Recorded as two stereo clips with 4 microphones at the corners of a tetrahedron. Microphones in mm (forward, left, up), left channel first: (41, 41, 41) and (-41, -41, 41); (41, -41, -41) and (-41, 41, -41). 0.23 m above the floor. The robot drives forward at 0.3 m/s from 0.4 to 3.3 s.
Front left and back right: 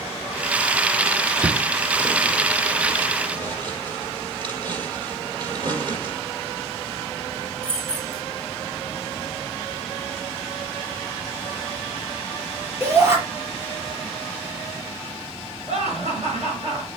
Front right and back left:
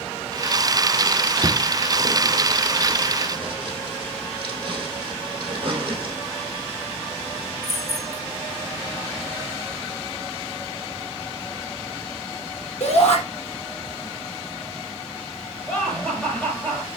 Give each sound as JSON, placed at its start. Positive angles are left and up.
{"t": 1.1, "sound": "a drawer", "azimuth_deg": 180, "distance_m": 3.0}
{"t": 7.6, "sound": "keys jangling", "azimuth_deg": -130, "distance_m": 1.3}
{"t": 12.8, "sound": "a shout", "azimuth_deg": -65, "distance_m": 5.5}
{"t": 15.7, "sound": "laughter", "azimuth_deg": -125, "distance_m": 4.5}